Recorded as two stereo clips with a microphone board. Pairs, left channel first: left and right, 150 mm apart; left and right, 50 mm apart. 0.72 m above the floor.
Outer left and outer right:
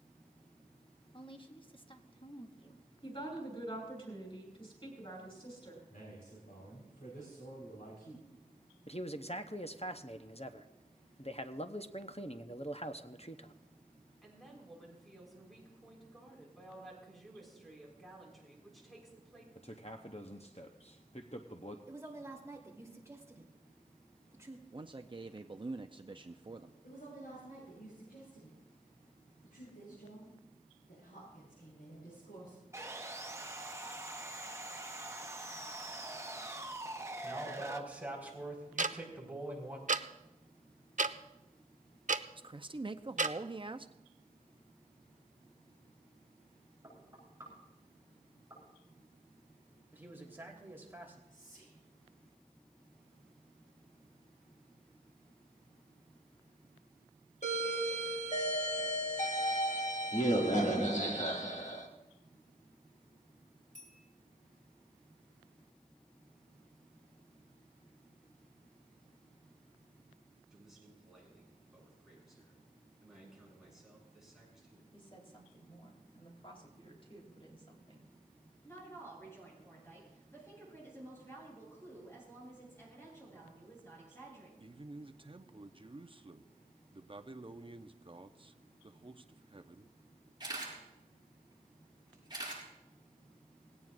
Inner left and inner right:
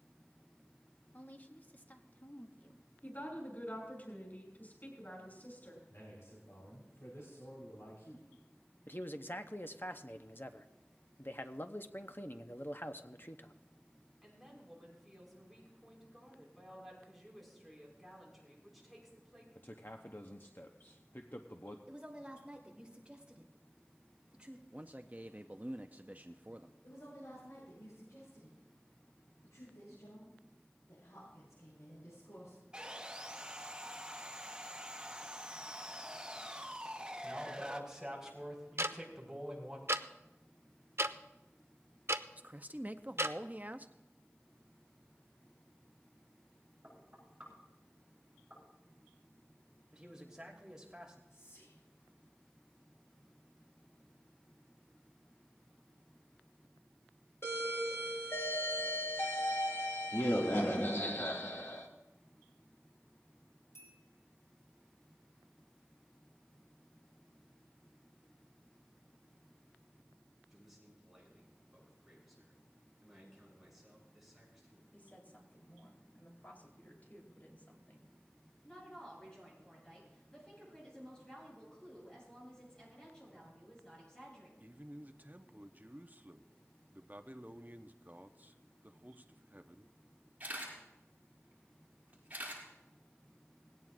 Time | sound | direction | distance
1.1 | a woman speaking | 35° left (ahead or behind) | 1.1 m
3.0 | a woman speaking | 40° left (ahead or behind) | 5.5 m
5.9 | a man speaking | 65° left (ahead or behind) | 4 m
8.9 | a man speaking | 45° left (ahead or behind) | 0.8 m
14.2 | a woman speaking | centre (ahead or behind) | 5.5 m
19.6 | a man speaking | 45° left (ahead or behind) | 0.7 m
21.9 | a woman speaking | 20° right (ahead or behind) | 3 m
24.7 | a man speaking | 35° right (ahead or behind) | 0.5 m
26.8 | a woman speaking | 85° left | 7.5 m
32.7 | sawing | 20° right (ahead or behind) | 1.0 m
37.2 | a man speaking | 10° right (ahead or behind) | 4 m
38.8 | ticking | 55° right (ahead or behind) | 0.6 m
42.4 | a man speaking | 35° right (ahead or behind) | 0.6 m
46.8 | knocking | 20° right (ahead or behind) | 8 m
49.9 | a man speaking | 15° right (ahead or behind) | 3 m
51.3 | whispering | 65° left (ahead or behind) | 4.5 m
57.4 | a doorbell | 55° left (ahead or behind) | 1.7 m
63.8 | a bell | 60° left (ahead or behind) | 5.5 m
70.5 | a man speaking | centre (ahead or behind) | 7.5 m
74.9 | a woman speaking | 35° left (ahead or behind) | 3.5 m
78.6 | a woman speaking | 15° left (ahead or behind) | 9 m
84.6 | a man speaking | 35° right (ahead or behind) | 0.8 m
90.4 | a camera shutter | 30° right (ahead or behind) | 7.5 m